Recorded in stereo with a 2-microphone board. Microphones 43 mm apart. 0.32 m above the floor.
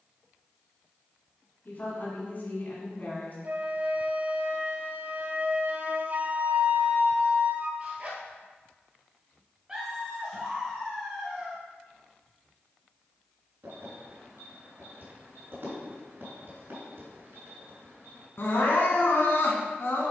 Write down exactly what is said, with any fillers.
He felt uneasy and embarrassed.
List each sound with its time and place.
1.6 s a woman speaking: 45° left (ahead or behind), 2.5 m
3.5 s a flute: 45° right (ahead or behind), 0.6 m
7.8 s a zipper: 30° right (ahead or behind), 1.7 m
9.7 s laughter: 15° right (ahead or behind), 1.3 m
13.6 s keys jangling: 55° right (ahead or behind), 3 m
18.4 s crying: 60° left (ahead or behind), 1.3 m